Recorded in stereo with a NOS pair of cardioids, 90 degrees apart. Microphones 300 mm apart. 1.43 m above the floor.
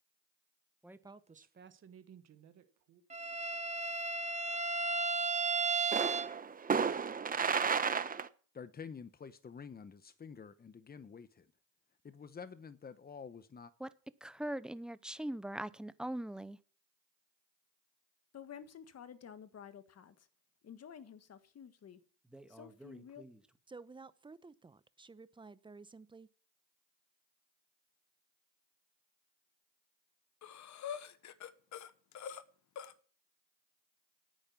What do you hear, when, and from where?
0.8 s a woman speaking: 5° right, 1.2 m; by 3.0 s 80° right, 1.7 m
3.1 s a violin: 25° right, 1.1 m
5.9 s a pop: 30° right, 0.9 m
8.6 s a man speaking: 30° left, 0.8 m
13.8 s a woman speaking: 5° right, 0.7 m
18.3 s a woman speaking: 55° left, 1.5 m
22.2 s a man speaking: 5° right, 1.6 m
23.7 s a woman speaking: 15° right, 0.7 m
30.4 s breathing: 65° left, 1.1 m